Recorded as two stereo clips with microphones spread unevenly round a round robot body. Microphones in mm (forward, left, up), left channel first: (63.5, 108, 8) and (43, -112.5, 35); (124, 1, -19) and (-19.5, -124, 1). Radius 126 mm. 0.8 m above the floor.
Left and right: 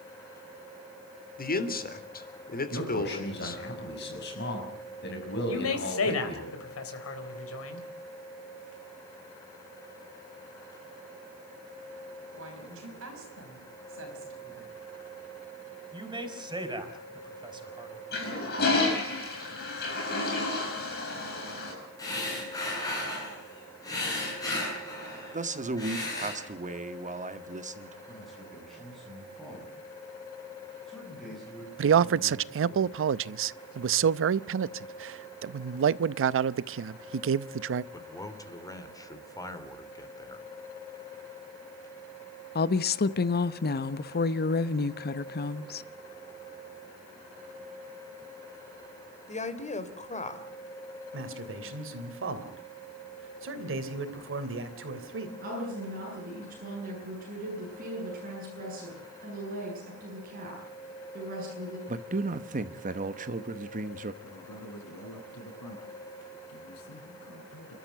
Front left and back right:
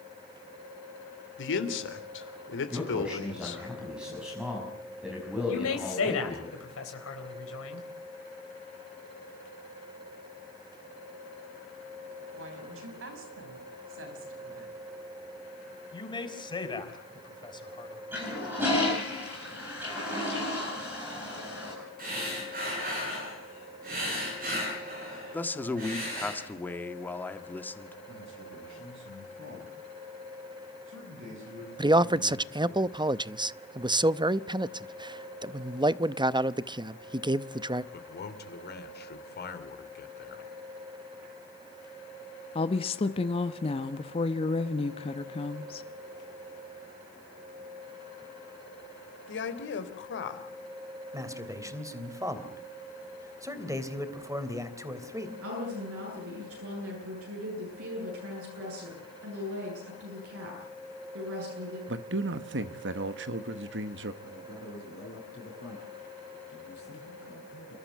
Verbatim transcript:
The insect, in its Your buildings... is uncomfortably so small that it will... You may say that, the professor heartily rejoined. Why don't you ask them, says Cleary. You may say that, the professor heartily rejoined. Thus has a week passed away while I have listened to But he offered such ample apologies and was so very penitent that when Lightwood got out of the cab, he gave the driver. But woe to the ranch should Fireward get there. I'll be slipping off now before your revenue cutter comes. The idea of Kra. Masturbation soon followed. Certain days he would perform the act two or three. Out of the mouth of each one there protruded the feet of the transgressor and the legs up to the calf. The rest within. But do not think that all children's dreams are...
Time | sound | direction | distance
1.4 | a man speaking | 40° left | 3.5 m
2.7 | a man speaking | 135° left | 6 m
5.5 | a man speaking | 70° left | 4 m
12.3 | a woman speaking | 135° right | 6.5 m
15.9 | a man speaking | 25° right | 5.5 m
18.1 | a toilet flushing | 140° left | 9 m
22.0 | breathing | 160° left | 7 m
25.3 | a man speaking | 35° right | 1.9 m
28.1 | a man speaking | 175° left | 8.5 m
31.8 | a man speaking | 70° right | 0.6 m
37.9 | a man speaking | 10° left | 3 m
42.5 | a woman speaking | 90° left | 0.9 m
49.3 | a woman speaking | 25° left | 3 m
51.1 | a man speaking | 65° right | 3 m
55.4 | a woman speaking | 155° right | 9.5 m
61.9 | a man speaking | 150° right | 1.0 m
64.2 | a man speaking | 90° left | 8 m